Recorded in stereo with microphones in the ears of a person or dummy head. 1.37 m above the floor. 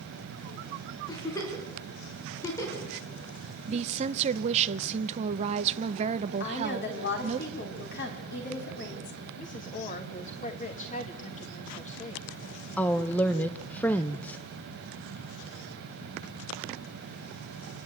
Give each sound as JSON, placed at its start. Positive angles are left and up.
{"t": 1.1, "sound": "a giggle", "side_deg": 15, "distance_m": 4.5}
{"t": 3.7, "sound": "a woman speaking", "side_deg": -40, "distance_m": 0.9}
{"t": 6.4, "sound": "a woman speaking", "side_deg": 60, "distance_m": 4.0}
{"t": 9.4, "sound": "a woman speaking", "side_deg": 40, "distance_m": 2.5}
{"t": 12.8, "sound": "a woman speaking", "side_deg": 5, "distance_m": 0.6}